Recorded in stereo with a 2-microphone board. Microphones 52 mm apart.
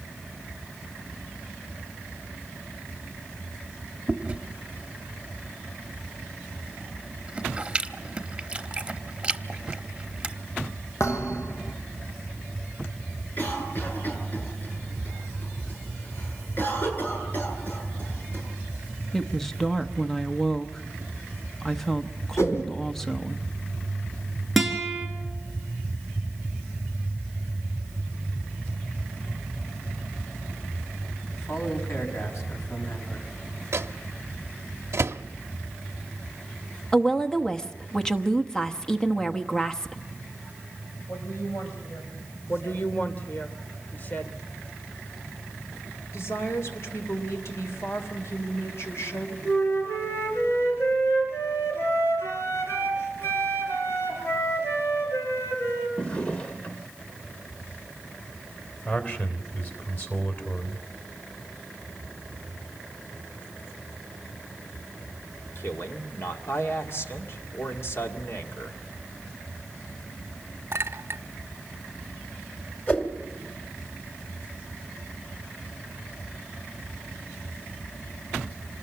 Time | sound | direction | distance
4.1 | chewing | 20° right (ahead or behind) | 0.9 m
11.0 | a thud | 75° left (ahead or behind) | 3 m
13.4 | a cough | 45° left (ahead or behind) | 9 m
19.1 | a woman speaking | 10° left (ahead or behind) | 0.9 m
22.4 | a whoosh | 75° left (ahead or behind) | 3 m
24.6 | a guitar | 5° right (ahead or behind) | 3.5 m
31.4 | a man speaking | 60° left (ahead or behind) | 5.5 m
33.7 | a microwave | 65° right (ahead or behind) | 0.7 m
36.9 | a woman speaking | 15° left (ahead or behind) | 0.9 m
41.1 | a woman speaking | 65° left (ahead or behind) | 4.5 m
42.5 | a woman speaking | 40° left (ahead or behind) | 1.9 m
46.1 | a woman speaking | 70° left (ahead or behind) | 3.5 m
49.5 | a flute | 60° left (ahead or behind) | 5 m
56.0 | a drawer | 25° left (ahead or behind) | 1.5 m
58.9 | a man speaking | 35° left (ahead or behind) | 3 m
65.5 | a man speaking | 60° left (ahead or behind) | 2 m
70.7 | a clink | 60° right (ahead or behind) | 0.6 m
72.9 | a whoosh | 40° left (ahead or behind) | 3 m